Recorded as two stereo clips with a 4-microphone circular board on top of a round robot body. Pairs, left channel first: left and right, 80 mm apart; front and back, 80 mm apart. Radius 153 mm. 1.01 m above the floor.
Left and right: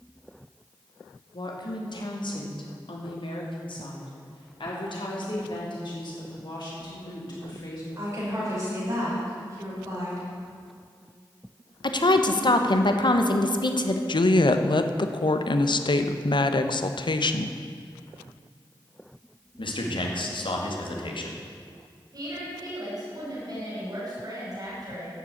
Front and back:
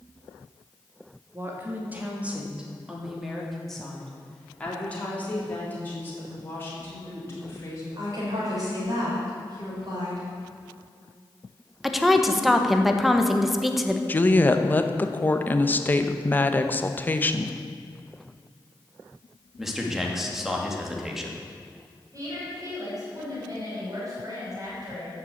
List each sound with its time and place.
1.3 s a woman speaking: 120° left, 2.5 m; by 7.9 s 55° left, 5.5 m
8.0 s a woman speaking: 140° right, 6 m
11.8 s a woman speaking: 90° left, 1.3 m
14.1 s a woman speaking: 70° left, 0.9 m
19.6 s a man speaking: 95° left, 2 m
22.1 s a woman speaking: 135° right, 6 m